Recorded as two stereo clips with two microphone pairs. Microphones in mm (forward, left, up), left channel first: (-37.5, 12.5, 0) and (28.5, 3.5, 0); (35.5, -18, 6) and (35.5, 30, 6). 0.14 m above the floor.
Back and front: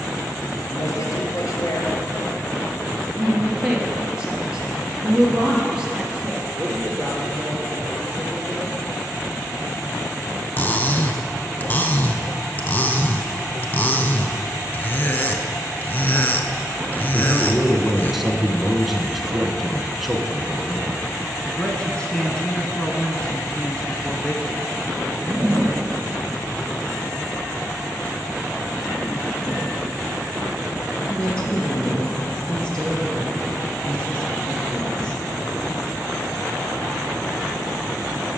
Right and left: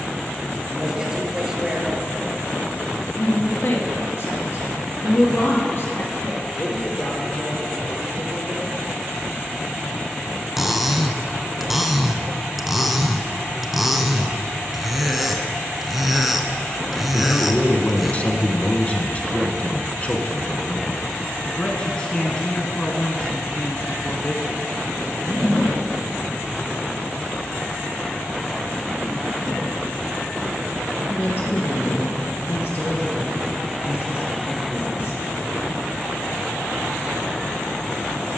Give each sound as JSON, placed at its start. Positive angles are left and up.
{"t": 0.7, "sound": "a man speaking", "azimuth_deg": 165, "distance_m": 2.5}
{"t": 3.2, "sound": "a woman speaking", "azimuth_deg": -85, "distance_m": 2.5}
{"t": 6.5, "sound": "a man speaking", "azimuth_deg": -70, "distance_m": 3.0}
{"t": 10.6, "sound": "cutlery clinking", "azimuth_deg": 170, "distance_m": 0.8}
{"t": 17.1, "sound": "a man speaking", "azimuth_deg": -90, "distance_m": 1.1}
{"t": 21.4, "sound": "a man speaking", "azimuth_deg": -130, "distance_m": 1.1}
{"t": 25.2, "sound": "a zipper", "azimuth_deg": 55, "distance_m": 2.5}
{"t": 31.1, "sound": "a woman speaking", "azimuth_deg": -115, "distance_m": 3.0}